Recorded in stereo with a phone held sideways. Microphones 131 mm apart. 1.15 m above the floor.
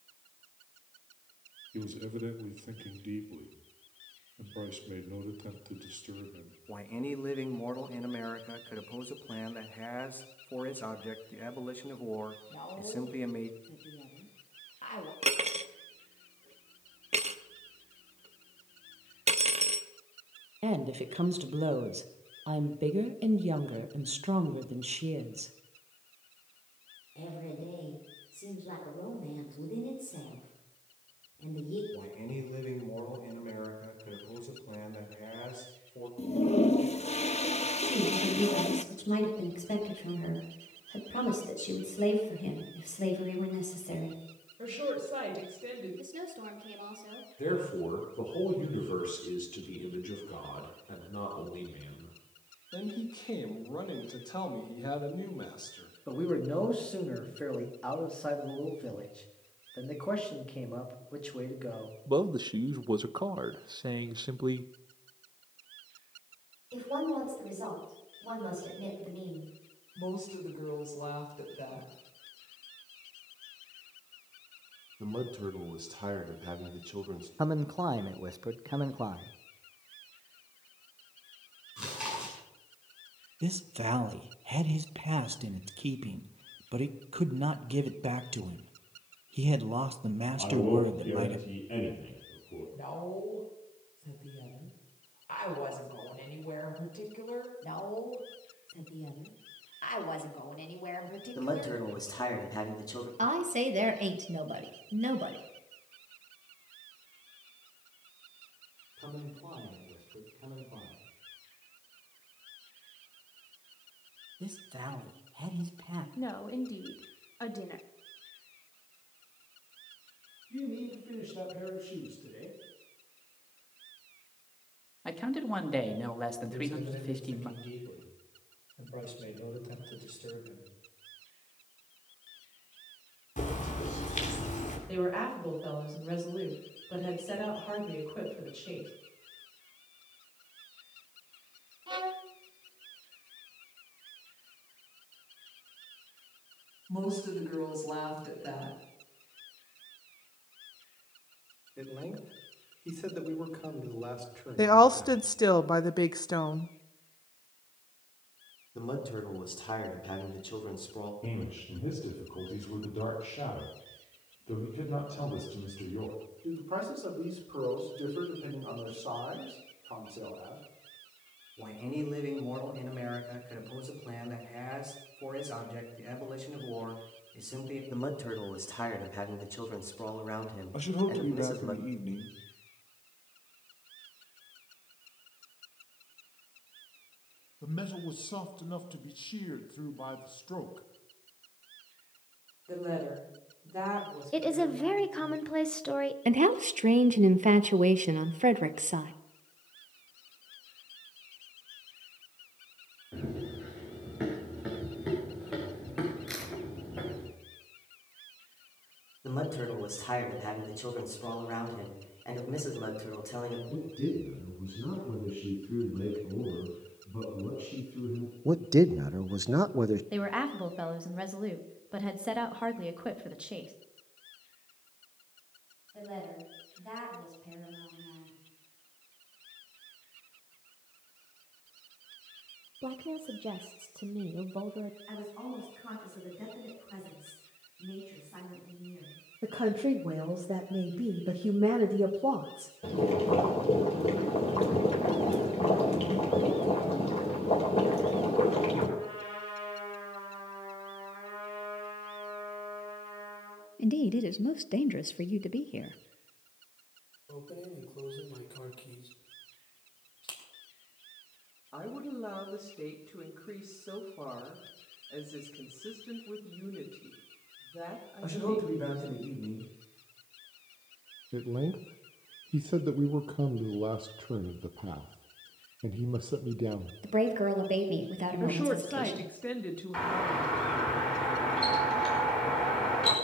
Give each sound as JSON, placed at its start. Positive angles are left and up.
{"t": 1.7, "sound": "a man speaking", "side_deg": -70, "distance_m": 1.9}
{"t": 6.7, "sound": "a man speaking", "side_deg": 15, "distance_m": 1.4}
{"t": 12.5, "sound": "a woman speaking", "side_deg": 65, "distance_m": 1.8}
{"t": 15.2, "sound": "cutlery clinking", "side_deg": -55, "distance_m": 0.8}
{"t": 20.6, "sound": "a woman speaking", "side_deg": -55, "distance_m": 1.1}
{"t": 27.1, "sound": "a woman speaking", "side_deg": 85, "distance_m": 3.5}
{"t": 31.9, "sound": "a man speaking", "side_deg": 75, "distance_m": 4.5}
{"t": 36.2, "sound": "a toilet flushing", "side_deg": 55, "distance_m": 0.6}
{"t": 37.8, "sound": "a woman speaking", "side_deg": 70, "distance_m": 5.0}
{"t": 44.6, "sound": "a woman speaking", "side_deg": -45, "distance_m": 4.0}
{"t": 46.0, "sound": "a woman speaking", "side_deg": -75, "distance_m": 2.5}
{"t": 47.4, "sound": "a man speaking", "side_deg": 80, "distance_m": 4.0}
{"t": 52.7, "sound": "a man speaking", "side_deg": 30, "distance_m": 2.0}
{"t": 56.1, "sound": "a man speaking", "side_deg": 5, "distance_m": 2.5}
{"t": 62.1, "sound": "a man speaking", "side_deg": -35, "distance_m": 0.6}
{"t": 66.7, "sound": "a woman speaking", "side_deg": -35, "distance_m": 8.0}
{"t": 70.0, "sound": "a woman speaking", "side_deg": 75, "distance_m": 5.5}
{"t": 75.0, "sound": "a man speaking", "side_deg": -35, "distance_m": 1.3}
{"t": 77.4, "sound": "a man speaking", "side_deg": -25, "distance_m": 0.6}
{"t": 81.8, "sound": "chewing", "side_deg": -5, "distance_m": 8.5}
{"t": 83.4, "sound": "a man speaking", "side_deg": -50, "distance_m": 0.8}
{"t": 90.4, "sound": "a man speaking", "side_deg": 75, "distance_m": 3.5}
{"t": 92.8, "sound": "a woman speaking", "side_deg": 85, "distance_m": 5.0}
{"t": 97.6, "sound": "a woman speaking", "side_deg": 85, "distance_m": 2.5}
{"t": 101.3, "sound": "a man speaking", "side_deg": 30, "distance_m": 3.0}
{"t": 103.2, "sound": "a woman speaking", "side_deg": -65, "distance_m": 1.5}
{"t": 109.0, "sound": "a man speaking", "side_deg": -50, "distance_m": 4.0}
{"t": 114.4, "sound": "a man speaking", "side_deg": -35, "distance_m": 1.6}
{"t": 116.2, "sound": "a woman speaking", "side_deg": 25, "distance_m": 1.5}
{"t": 120.5, "sound": "a man speaking", "side_deg": 0, "distance_m": 8.0}
{"t": 125.0, "sound": "a man speaking", "side_deg": 5, "distance_m": 1.8}
{"t": 126.5, "sound": "a man speaking", "side_deg": 85, "distance_m": 5.5}
{"t": 133.4, "sound": "a bird", "side_deg": 70, "distance_m": 3.0}
{"t": 134.9, "sound": "a woman speaking", "side_deg": 5, "distance_m": 6.5}
{"t": 141.9, "sound": "a violin", "side_deg": -35, "distance_m": 0.9}
{"t": 146.9, "sound": "a woman speaking", "side_deg": 0, "distance_m": 9.5}
{"t": 151.8, "sound": "a man speaking", "side_deg": 0, "distance_m": 4.0}
{"t": 154.6, "sound": "a woman speaking", "side_deg": 30, "distance_m": 0.5}
{"t": 158.8, "sound": "a man speaking", "side_deg": 40, "distance_m": 2.5}
{"t": 161.2, "sound": "a man speaking", "side_deg": 50, "distance_m": 3.0}
{"t": 166.4, "sound": "a man speaking", "side_deg": -50, "distance_m": 4.0}
{"t": 171.6, "sound": "a man speaking", "side_deg": -5, "distance_m": 4.5}
{"t": 177.9, "sound": "a man speaking", "side_deg": 20, "distance_m": 2.5}
{"t": 180.7, "sound": "a man speaking", "side_deg": 55, "distance_m": 1.5}
{"t": 187.6, "sound": "a man speaking", "side_deg": 40, "distance_m": 1.2}
{"t": 192.7, "sound": "a woman speaking", "side_deg": -25, "distance_m": 4.0}
{"t": 194.3, "sound": "a woman speaking", "side_deg": 5, "distance_m": 1.0}
{"t": 196.2, "sound": "a woman speaking", "side_deg": -70, "distance_m": 0.7}
{"t": 203.1, "sound": "running footsteps", "side_deg": -10, "distance_m": 7.5}
{"t": 206.3, "sound": "a camera shutter", "side_deg": 0, "distance_m": 4.0}
{"t": 209.2, "sound": "a man speaking", "side_deg": 20, "distance_m": 4.0}
{"t": 213.7, "sound": "a man speaking", "side_deg": 15, "distance_m": 8.5}
{"t": 218.4, "sound": "a man speaking", "side_deg": -25, "distance_m": 0.5}
{"t": 220.1, "sound": "a woman speaking", "side_deg": -10, "distance_m": 1.5}
{"t": 225.9, "sound": "a woman speaking", "side_deg": 0, "distance_m": 8.5}
{"t": 232.8, "sound": "a woman speaking", "side_deg": -40, "distance_m": 0.8}
{"t": 235.1, "sound": "a woman speaking", "side_deg": -5, "distance_m": 8.5}
{"t": 239.4, "sound": "a woman speaking", "side_deg": -35, "distance_m": 1.3}
{"t": 242.8, "sound": "boiling", "side_deg": 55, "distance_m": 3.5}
{"t": 249.0, "sound": "a trumpet", "side_deg": -35, "distance_m": 9.5}
{"t": 253.8, "sound": "a woman speaking", "side_deg": 75, "distance_m": 0.6}
{"t": 257.3, "sound": "keys jangling", "side_deg": 40, "distance_m": 3.0}
{"t": 261.7, "sound": "a woman speaking", "side_deg": 0, "distance_m": 3.0}
{"t": 268.2, "sound": "a man speaking", "side_deg": 20, "distance_m": 4.5}
{"t": 271.3, "sound": "a man speaking", "side_deg": -40, "distance_m": 0.6}
{"t": 277.0, "sound": "a woman speaking", "side_deg": -70, "distance_m": 1.6}
{"t": 278.4, "sound": "a woman speaking", "side_deg": 10, "distance_m": 1.4}
{"t": 279.9, "sound": "a doorbell", "side_deg": 5, "distance_m": 5.0}